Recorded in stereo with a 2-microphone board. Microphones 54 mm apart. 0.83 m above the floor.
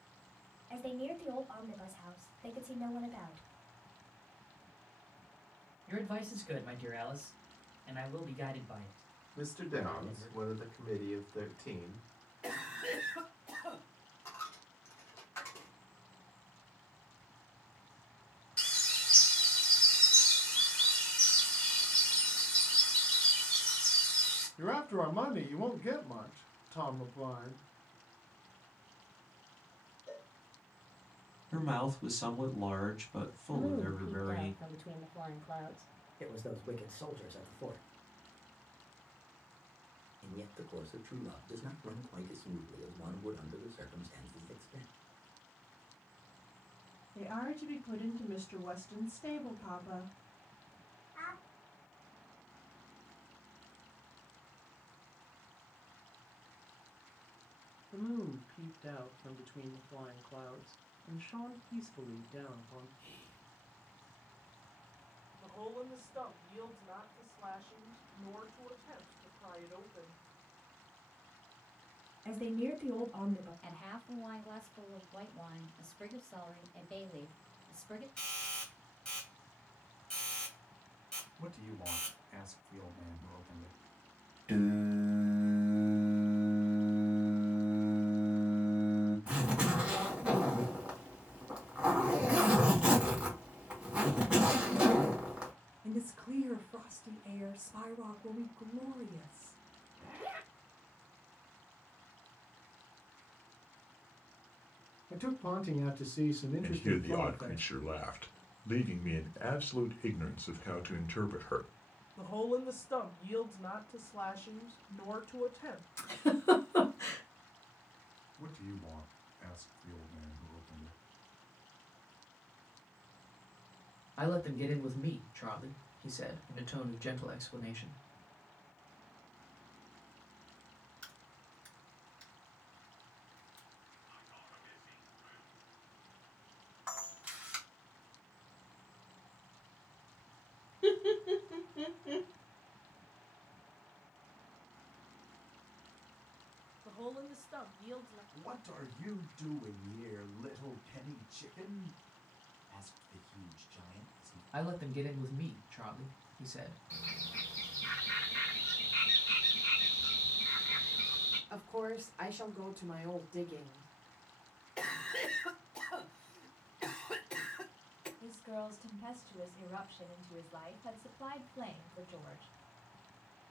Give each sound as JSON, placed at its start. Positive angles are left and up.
{"t": 0.7, "sound": "a woman speaking", "side_deg": -15, "distance_m": 1.3}
{"t": 5.9, "sound": "a man speaking", "side_deg": -25, "distance_m": 1.4}
{"t": 9.3, "sound": "a man speaking", "side_deg": 40, "distance_m": 1.2}
{"t": 12.4, "sound": "a cough", "side_deg": -20, "distance_m": 0.6}
{"t": 14.2, "sound": "a dropped coin", "side_deg": 50, "distance_m": 0.9}
{"t": 18.6, "sound": "a bird", "side_deg": 20, "distance_m": 0.6}
{"t": 24.6, "sound": "a man speaking", "side_deg": 45, "distance_m": 0.5}
{"t": 30.1, "sound": "a cowbell", "side_deg": -40, "distance_m": 1.2}
{"t": 31.5, "sound": "a man speaking", "side_deg": -5, "distance_m": 1.1}
{"t": 33.5, "sound": "a woman speaking", "side_deg": 20, "distance_m": 0.6}
{"t": 36.2, "sound": "a man speaking", "side_deg": 30, "distance_m": 0.8}
{"t": 40.2, "sound": "a man speaking", "side_deg": -50, "distance_m": 0.9}
{"t": 47.1, "sound": "a woman speaking", "side_deg": 50, "distance_m": 0.8}
{"t": 51.1, "sound": "a child speaking", "side_deg": 35, "distance_m": 0.6}
{"t": 57.9, "sound": "a woman speaking", "side_deg": 20, "distance_m": 0.6}
{"t": 63.0, "sound": "whispering", "side_deg": 40, "distance_m": 0.7}
{"t": 65.4, "sound": "a woman speaking", "side_deg": -20, "distance_m": 1.2}
{"t": 72.2, "sound": "a woman speaking", "side_deg": -25, "distance_m": 1.5}
{"t": 73.6, "sound": "a woman speaking", "side_deg": 15, "distance_m": 0.8}
{"t": 78.2, "sound": "a doorbell", "side_deg": 20, "distance_m": 1.2}
{"t": 81.4, "sound": "a man speaking", "side_deg": -15, "distance_m": 1.1}
{"t": 84.5, "sound": "singing", "side_deg": -30, "distance_m": 1.4}
{"t": 89.3, "sound": "a zipper", "side_deg": -20, "distance_m": 1.4}
{"t": 95.8, "sound": "a woman speaking", "side_deg": -30, "distance_m": 0.7}
{"t": 100.0, "sound": "a zipper", "side_deg": -35, "distance_m": 0.8}
{"t": 105.1, "sound": "a man speaking", "side_deg": 45, "distance_m": 1.5}
{"t": 106.6, "sound": "a man speaking", "side_deg": 40, "distance_m": 0.6}
{"t": 112.2, "sound": "a woman speaking", "side_deg": 50, "distance_m": 0.7}
{"t": 116.0, "sound": "a giggle", "side_deg": 60, "distance_m": 0.8}
{"t": 118.4, "sound": "a man speaking", "side_deg": 30, "distance_m": 0.9}
{"t": 124.2, "sound": "a woman speaking", "side_deg": 65, "distance_m": 1.0}
{"t": 131.0, "sound": "a crack", "side_deg": 25, "distance_m": 1.4}
{"t": 134.1, "sound": "whispering", "side_deg": 50, "distance_m": 1.3}
{"t": 136.9, "sound": "a camera shutter", "side_deg": -20, "distance_m": 1.5}
{"t": 140.8, "sound": "laughter", "side_deg": 25, "distance_m": 0.5}
{"t": 146.8, "sound": "a woman speaking", "side_deg": -15, "distance_m": 0.5}
{"t": 148.3, "sound": "a man speaking", "side_deg": -5, "distance_m": 1.1}
{"t": 154.5, "sound": "a woman speaking", "side_deg": -15, "distance_m": 0.8}
{"t": 156.9, "sound": "a bird", "side_deg": 65, "distance_m": 1.0}
{"t": 161.5, "sound": "a woman speaking", "side_deg": -30, "distance_m": 1.0}
{"t": 164.8, "sound": "a cough", "side_deg": 20, "distance_m": 0.5}
{"t": 168.2, "sound": "a woman speaking", "side_deg": 60, "distance_m": 1.1}